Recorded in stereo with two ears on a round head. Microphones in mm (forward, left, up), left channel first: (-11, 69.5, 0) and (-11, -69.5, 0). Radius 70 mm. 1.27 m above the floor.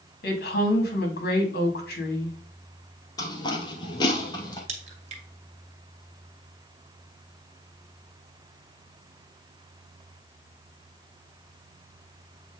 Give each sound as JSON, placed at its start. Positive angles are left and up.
{"t": 0.2, "sound": "a woman speaking", "side_deg": 70, "distance_m": 3.0}
{"t": 3.2, "sound": "footsteps", "side_deg": 25, "distance_m": 1.4}
{"t": 4.7, "sound": "a crack", "side_deg": -45, "distance_m": 1.9}